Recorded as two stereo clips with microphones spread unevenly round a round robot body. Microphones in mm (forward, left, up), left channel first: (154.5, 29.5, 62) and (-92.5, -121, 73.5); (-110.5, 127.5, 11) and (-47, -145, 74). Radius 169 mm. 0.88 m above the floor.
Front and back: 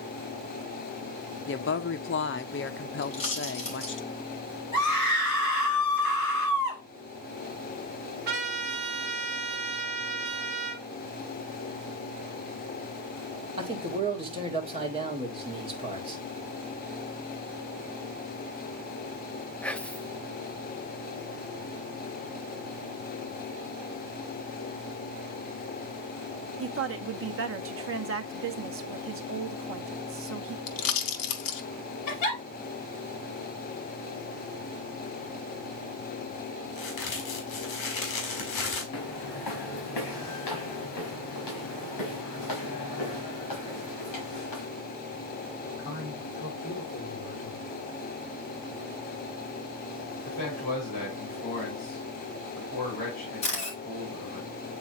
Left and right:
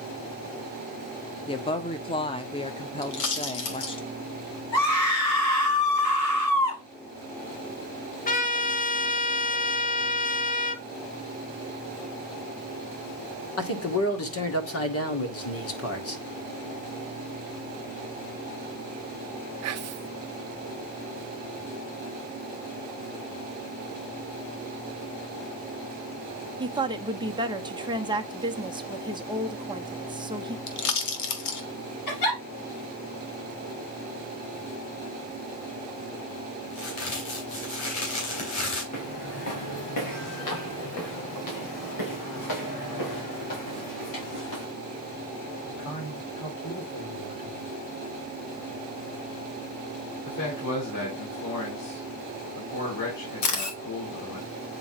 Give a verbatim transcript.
The above reply, we are compelled to say, watch. I think the world is turned upside down with these parts. He thought it would be better to transact business with his old acquaintance, so he... The fact was that in Florence, the poor wretch had got hold of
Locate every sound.
1.5 s a woman speaking: 55° left, 0.7 m
3.0 s a pop: 105° left, 2 m
4.7 s a scream: 65° left, 3.5 m
8.2 s a trumpet: 155° left, 1.8 m
13.6 s a man speaking: 140° left, 1.8 m
19.6 s whispering: 50° right, 0.6 m
26.6 s a woman speaking: 160° right, 1.1 m
30.7 s a pop: 60° left, 0.8 m
32.1 s a giggle: 70° left, 3.5 m
36.7 s a crack: 60° left, 3.5 m
38.9 s footsteps: 60° left, 3.5 m; by 44.7 s 70° left, 6.5 m
45.6 s a man speaking: 90° left, 5 m
50.2 s a man speaking: 75° left, 5.5 m
53.4 s a camera shutter: 100° left, 2.5 m